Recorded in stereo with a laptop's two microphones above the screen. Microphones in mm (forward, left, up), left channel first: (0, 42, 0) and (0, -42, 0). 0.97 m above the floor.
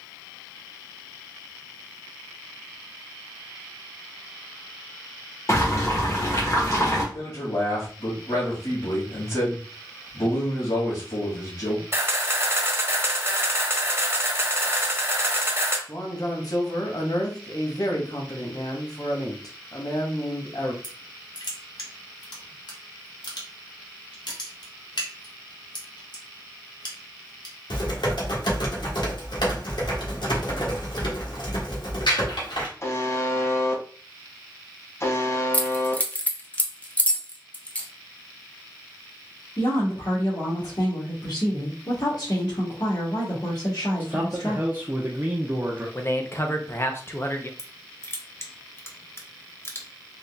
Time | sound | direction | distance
5.5 | boiling | 40° left (ahead or behind) | 1.2 m
7.1 | a man speaking | 50° left (ahead or behind) | 2 m
11.9 | a camera shutter | 30° right (ahead or behind) | 1.0 m
15.9 | a man speaking | 55° left (ahead or behind) | 1.2 m
20.8 | crushing | 65° left (ahead or behind) | 1.1 m
27.7 | typing on a keyboard | 70° left (ahead or behind) | 1.4 m
32.8 | a buzzer | 35° left (ahead or behind) | 1.0 m
35.5 | keys jangling | 20° left (ahead or behind) | 0.8 m
39.6 | a woman speaking | 60° left (ahead or behind) | 1.4 m
44.0 | a man speaking | 25° right (ahead or behind) | 0.6 m
46.0 | a man speaking | 30° left (ahead or behind) | 0.6 m
47.6 | crushing | 35° left (ahead or behind) | 1.0 m